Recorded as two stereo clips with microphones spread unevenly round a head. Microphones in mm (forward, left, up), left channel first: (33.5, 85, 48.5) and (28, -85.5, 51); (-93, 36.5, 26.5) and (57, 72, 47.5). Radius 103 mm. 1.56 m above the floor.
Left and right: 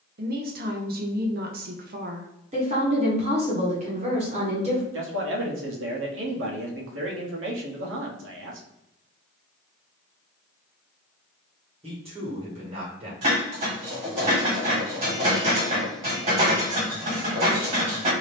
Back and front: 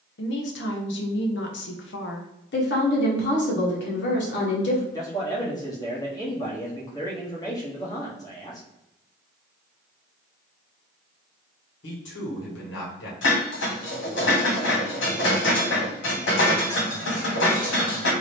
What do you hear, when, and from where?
0.2 s a woman speaking: 135° right, 0.6 m
2.5 s a woman speaking: 150° right, 1.3 m
4.9 s a man speaking: 95° right, 0.9 m
11.8 s a man speaking: 155° right, 1.5 m
13.2 s dishes clattering: 155° right, 1.8 m